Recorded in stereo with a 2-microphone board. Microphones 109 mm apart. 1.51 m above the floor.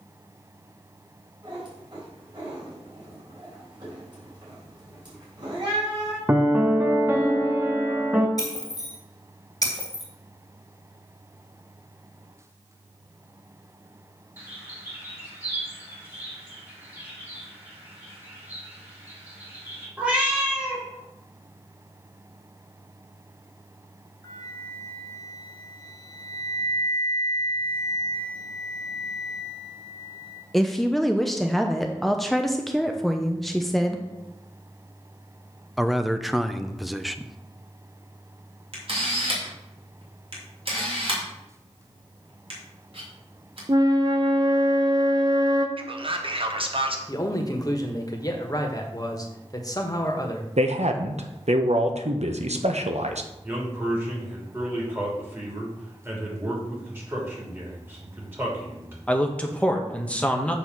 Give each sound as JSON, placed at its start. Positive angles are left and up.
{"t": 1.4, "sound": "a cat meowing", "side_deg": -40, "distance_m": 4.0}
{"t": 6.3, "sound": "a piano", "side_deg": -15, "distance_m": 1.1}
{"t": 8.4, "sound": "breaking glass", "side_deg": 35, "distance_m": 2.0}
{"t": 14.4, "sound": "a bird", "side_deg": -20, "distance_m": 3.0}
{"t": 20.0, "sound": "a cat meowing", "side_deg": -10, "distance_m": 2.0}
{"t": 24.2, "sound": "a flute", "side_deg": 40, "distance_m": 1.2}
{"t": 30.5, "sound": "a woman speaking", "side_deg": 0, "distance_m": 0.7}
{"t": 35.8, "sound": "a man speaking", "side_deg": 0, "distance_m": 0.5}
{"t": 38.7, "sound": "a camera shutter", "side_deg": -50, "distance_m": 2.5}
{"t": 43.7, "sound": "a flute", "side_deg": -35, "distance_m": 0.7}
{"t": 45.8, "sound": "a man speaking", "side_deg": -50, "distance_m": 1.1}
{"t": 47.1, "sound": "a man speaking", "side_deg": 30, "distance_m": 1.3}
{"t": 50.6, "sound": "a man speaking", "side_deg": -70, "distance_m": 0.9}
{"t": 53.4, "sound": "a man speaking", "side_deg": -20, "distance_m": 3.0}
{"t": 59.1, "sound": "a man speaking", "side_deg": 10, "distance_m": 1.1}